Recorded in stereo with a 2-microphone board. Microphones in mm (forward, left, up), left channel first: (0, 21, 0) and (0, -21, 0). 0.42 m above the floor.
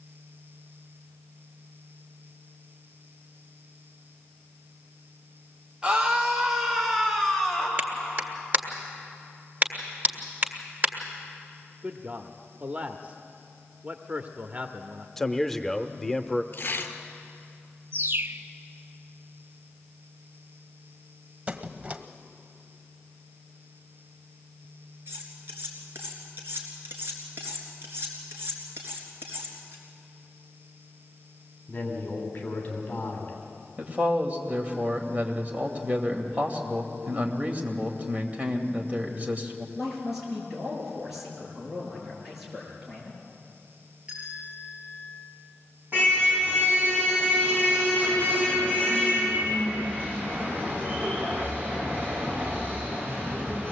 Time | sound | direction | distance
5.8 | a scream | 20° right (ahead or behind) | 1.5 m
7.8 | a clap | 40° right (ahead or behind) | 1.5 m
11.8 | a man speaking | 30° right (ahead or behind) | 1.0 m
15.2 | a man speaking | 5° left (ahead or behind) | 0.8 m
16.5 | tearing paper | 40° left (ahead or behind) | 1.7 m
17.9 | a bird | 55° right (ahead or behind) | 0.6 m
21.5 | a squeak | 30° right (ahead or behind) | 1.2 m
25.1 | cutlery clinking | 50° right (ahead or behind) | 4 m
31.7 | a man speaking | 30° left (ahead or behind) | 3.5 m
33.8 | a man speaking | 30° right (ahead or behind) | 2.5 m
39.8 | a man speaking | 5° right (ahead or behind) | 7.5 m
44.1 | a bell | 20° right (ahead or behind) | 7 m
45.9 | a car horn | 40° right (ahead or behind) | 9.5 m